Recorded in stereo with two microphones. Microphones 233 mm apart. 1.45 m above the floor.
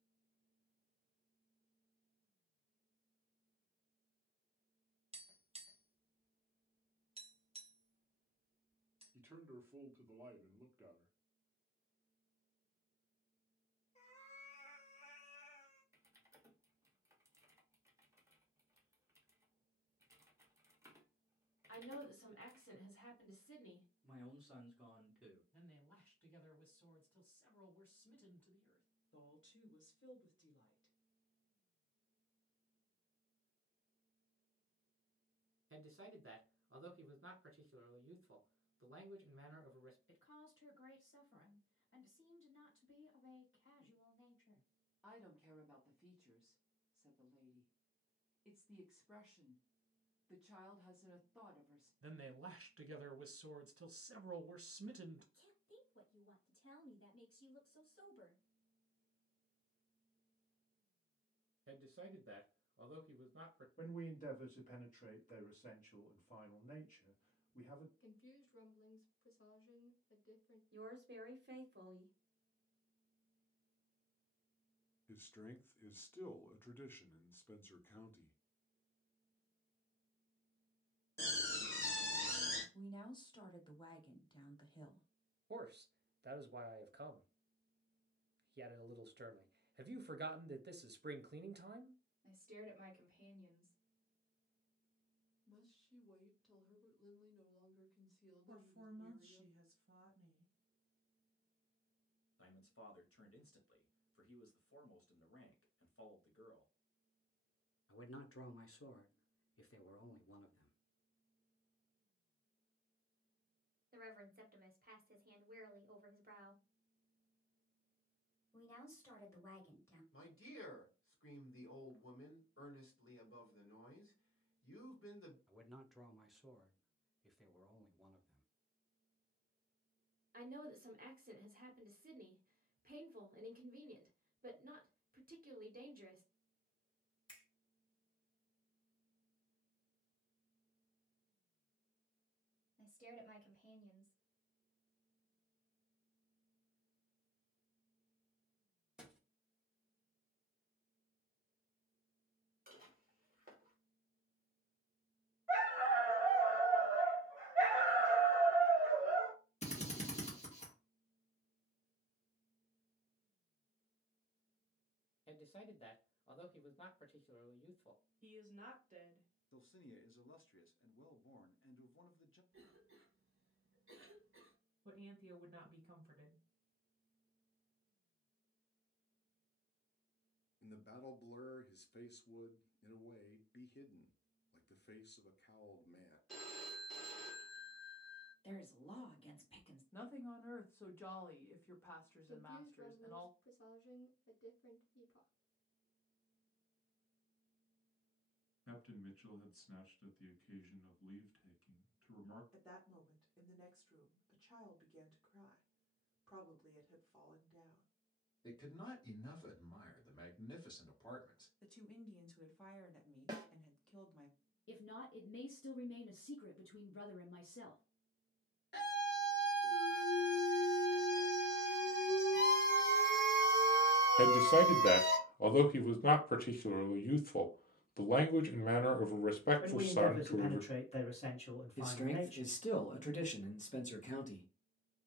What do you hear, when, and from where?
5.1 s tapping: 25° right (ahead or behind), 0.7 m
9.1 s a man speaking: 10° right (ahead or behind), 1.0 m
13.9 s a cat meowing: 30° left (ahead or behind), 0.7 m
15.9 s typing on a keyboard: 15° right (ahead or behind), 0.6 m
21.7 s a woman speaking: 75° left (ahead or behind), 1.3 m
24.0 s a man speaking: 5° right (ahead or behind), 1.0 m
25.5 s a man speaking: 10° left (ahead or behind), 1.6 m
29.1 s a woman speaking: 60° left (ahead or behind), 1.3 m
35.7 s a man speaking: 70° right (ahead or behind), 1.1 m
40.1 s a woman speaking: 60° left (ahead or behind), 1.4 m
45.0 s a woman speaking: centre (ahead or behind), 0.8 m
52.0 s a man speaking: 85° right, 0.6 m
55.3 s a woman speaking: 85° left, 1.1 m
61.7 s a man speaking: 75° right (ahead or behind), 0.7 m
63.8 s a man speaking: 35° left (ahead or behind), 1.1 m
68.0 s a woman speaking: 70° left (ahead or behind), 1.0 m
70.7 s a woman speaking: 50° right (ahead or behind), 1.0 m
75.1 s a man speaking: 10° left (ahead or behind), 0.5 m
81.2 s a door slam: 10° left (ahead or behind), 1.1 m
82.7 s a woman speaking: 20° left (ahead or behind), 0.7 m
85.5 s a man speaking: 50° right (ahead or behind), 0.5 m
92.2 s a woman speaking: 40° right (ahead or behind), 0.9 m
95.5 s a woman speaking: centre (ahead or behind), 1.3 m
98.5 s a woman speaking: 65° right (ahead or behind), 0.8 m
102.4 s a man speaking: 80° left, 1.0 m
107.9 s a man speaking: 75° left (ahead or behind), 0.6 m
113.9 s a woman speaking: 45° right (ahead or behind), 1.0 m
118.5 s a woman speaking: 10° left (ahead or behind), 1.6 m
120.1 s a man speaking: 70° left (ahead or behind), 1.3 m
125.5 s a man speaking: centre (ahead or behind), 0.7 m
130.3 s a woman speaking: 40° right (ahead or behind), 0.9 m
137.3 s a finger snap: 20° left (ahead or behind), 1.6 m
142.8 s a woman speaking: 35° left (ahead or behind), 1.4 m
149.0 s a thud: 5° right (ahead or behind), 0.8 m
152.7 s dishes clattering: 40° right (ahead or behind), 1.0 m
155.5 s a dog barking: 10° right (ahead or behind), 1.0 m
159.6 s a drill: 30° left (ahead or behind), 1.1 m
165.3 s a man speaking: 25° left (ahead or behind), 0.9 m
168.2 s a woman speaking: 35° right (ahead or behind), 1.1 m
169.5 s a man speaking: 65° left (ahead or behind), 0.6 m
172.5 s a cough: 65° right (ahead or behind), 0.7 m
174.8 s a woman speaking: 45° right (ahead or behind), 1.2 m
180.6 s a man speaking: 50° left (ahead or behind), 0.6 m
186.3 s a phone ringing: centre (ahead or behind), 1.0 m
188.4 s a woman speaking: 25° left (ahead or behind), 1.1 m
189.9 s a woman speaking: 10° left (ahead or behind), 0.9 m
192.3 s a woman speaking: 80° left, 0.6 m
198.7 s a man speaking: 75° left (ahead or behind), 1.6 m
202.5 s a woman speaking: centre (ahead or behind), 1.1 m
208.4 s a man speaking: 20° left (ahead or behind), 1.3 m
211.6 s a woman speaking: 5° left (ahead or behind), 0.9 m
213.3 s a snare drum: 15° right (ahead or behind), 0.9 m
214.7 s a woman speaking: 65° left (ahead or behind), 0.5 m
218.7 s a scream: 50° left (ahead or behind), 1.1 m
224.2 s a man speaking: 40° left (ahead or behind), 0.6 m
229.6 s a man speaking: 30° left (ahead or behind), 1.5 m
231.8 s a man speaking: 35° left (ahead or behind), 0.9 m